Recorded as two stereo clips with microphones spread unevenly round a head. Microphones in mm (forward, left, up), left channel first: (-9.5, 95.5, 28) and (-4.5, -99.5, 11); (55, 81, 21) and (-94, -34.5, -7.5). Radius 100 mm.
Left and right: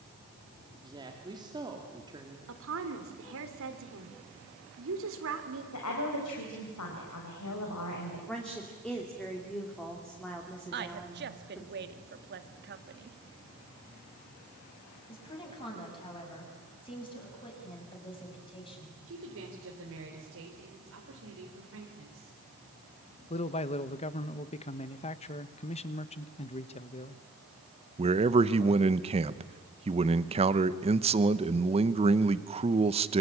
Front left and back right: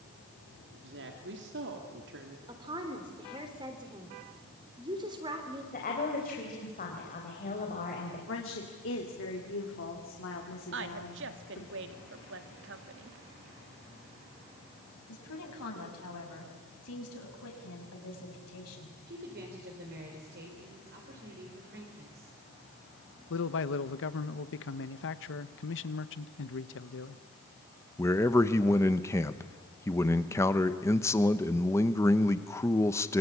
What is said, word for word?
Exactly so, returned the Upon this, the hare said to him, "You just wrap me." The ever-retreating summit on the hill of our ambition. Friendship is very beautiful, smiled Missus I have just been waiting for pleasant company. His prudent conduct, however, seems to acquit him of this imputation. He took advantage of the married estate and its opportunity for frankness. Little by little, the government will become manufacturer, commission merchant, and retail dealer. Wherever he went in camp, he would encounter insolent and lingeringly cruel stares.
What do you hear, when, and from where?
0.7 s a woman speaking: 155° right, 2.5 m
2.5 s a woman speaking: 75° right, 3.5 m
5.7 s a woman speaking: 80° left, 4.5 m
8.3 s a woman speaking: 5° left, 3 m
10.7 s a woman speaking: 120° right, 2 m
15.1 s a woman speaking: 25° left, 6.5 m
19.1 s a woman speaking: 100° right, 4 m
23.3 s a man speaking: 35° left, 1.1 m
28.0 s a man speaking: 45° right, 1.0 m